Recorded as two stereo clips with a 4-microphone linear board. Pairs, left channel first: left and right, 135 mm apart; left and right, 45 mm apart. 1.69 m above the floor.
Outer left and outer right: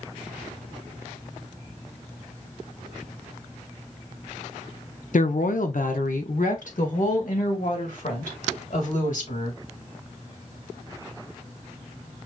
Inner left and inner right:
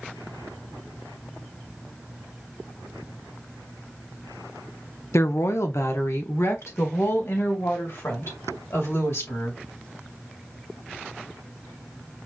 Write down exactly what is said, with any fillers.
The Royal Battery wrecked the whole inner waterfront of Louisbourg.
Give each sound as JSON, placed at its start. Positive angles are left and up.
{"t": 5.1, "sound": "a woman speaking", "side_deg": 75, "distance_m": 0.6}